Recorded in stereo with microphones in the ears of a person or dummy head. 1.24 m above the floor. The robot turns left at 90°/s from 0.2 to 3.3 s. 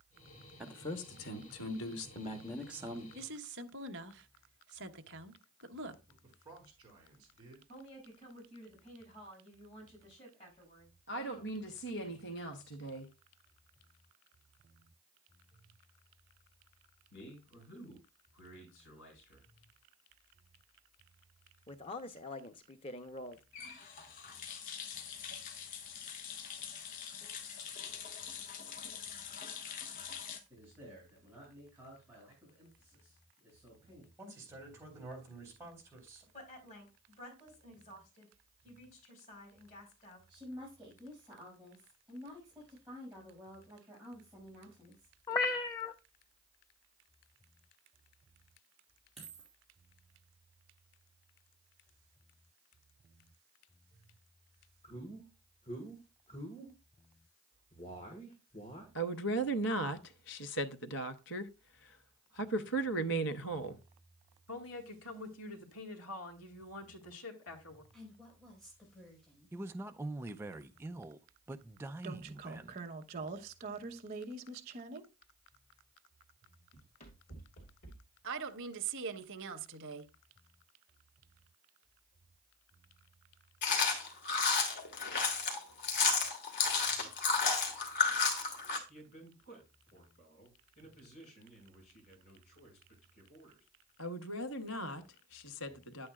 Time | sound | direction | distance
0.6 | a man speaking | 175° right | 1.1 m
3.1 | a woman speaking | 45° right (ahead or behind) | 0.7 m
6.1 | a man speaking | 25° right (ahead or behind) | 5 m
7.7 | a woman speaking | 30° left (ahead or behind) | 6.5 m
11.1 | a woman speaking | 55° left (ahead or behind) | 0.9 m
17.1 | a man speaking | 70° left (ahead or behind) | 4 m
21.7 | a man speaking | 25° left (ahead or behind) | 0.7 m
23.5 | a running tap | 50° left (ahead or behind) | 0.9 m
30.5 | a man speaking | 10° right (ahead or behind) | 6 m
34.2 | a man speaking | 15° right (ahead or behind) | 4 m
36.3 | a woman speaking | 35° left (ahead or behind) | 4.5 m
40.3 | a woman speaking | 5° right (ahead or behind) | 6 m
45.3 | a cat meowing | 20° left (ahead or behind) | 0.6 m
49.2 | a dropped coin | centre (ahead or behind) | 5 m
54.8 | a man speaking | 30° left (ahead or behind) | 1.5 m
59.0 | a woman speaking | 60° left (ahead or behind) | 0.6 m
64.5 | a woman speaking | 80° left | 1.8 m
67.9 | a woman speaking | 5° left (ahead or behind) | 4.5 m
69.5 | a man speaking | 10° right (ahead or behind) | 0.6 m
72.0 | a woman speaking | 40° right (ahead or behind) | 1.0 m
76.7 | running footsteps | 40° left (ahead or behind) | 2 m
78.2 | a woman speaking | 65° right (ahead or behind) | 0.8 m
83.6 | chewing | 55° left (ahead or behind) | 1.4 m
88.9 | a man speaking | 45° left (ahead or behind) | 5 m
94.0 | a woman speaking | 70° left (ahead or behind) | 0.9 m